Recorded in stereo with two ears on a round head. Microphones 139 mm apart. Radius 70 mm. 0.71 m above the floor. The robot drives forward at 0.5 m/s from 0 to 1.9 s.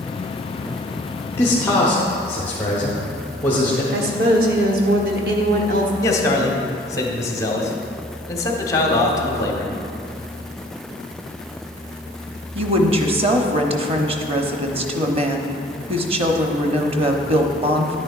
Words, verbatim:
This task, said Fraser, was as... I suppose he knows more than anyone else. Yes, darling, said Missus Ellis, and sent the child off to the playground. You wouldn't yourself rent a furnished residence to a man whose children were known to have built bonfires.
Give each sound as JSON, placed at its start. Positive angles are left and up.
{"t": 1.4, "sound": "a man speaking", "side_deg": 15, "distance_m": 1.1}
{"t": 3.9, "sound": "a woman speaking", "side_deg": -65, "distance_m": 1.4}
{"t": 6.0, "sound": "a man speaking", "side_deg": 20, "distance_m": 1.6}
{"t": 12.6, "sound": "a woman speaking", "side_deg": -35, "distance_m": 0.9}